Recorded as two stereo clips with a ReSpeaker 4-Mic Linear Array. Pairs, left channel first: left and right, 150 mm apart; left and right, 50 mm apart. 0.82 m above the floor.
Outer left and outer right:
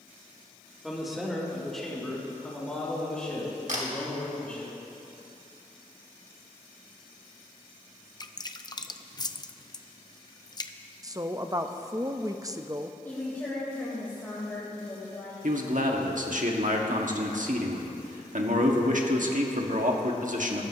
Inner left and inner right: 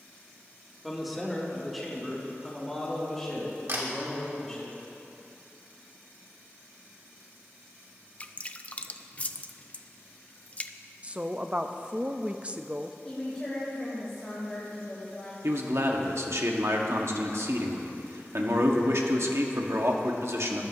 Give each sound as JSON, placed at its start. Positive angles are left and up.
{"t": 0.8, "sound": "a man speaking", "side_deg": -5, "distance_m": 2.5}
{"t": 3.7, "sound": "a camera shutter", "side_deg": -60, "distance_m": 2.5}
{"t": 8.2, "sound": "dripping", "side_deg": 30, "distance_m": 0.5}
{"t": 11.0, "sound": "a woman speaking", "side_deg": -25, "distance_m": 0.6}
{"t": 13.0, "sound": "a woman speaking", "side_deg": 15, "distance_m": 3.5}
{"t": 15.4, "sound": "a man speaking", "side_deg": -65, "distance_m": 1.5}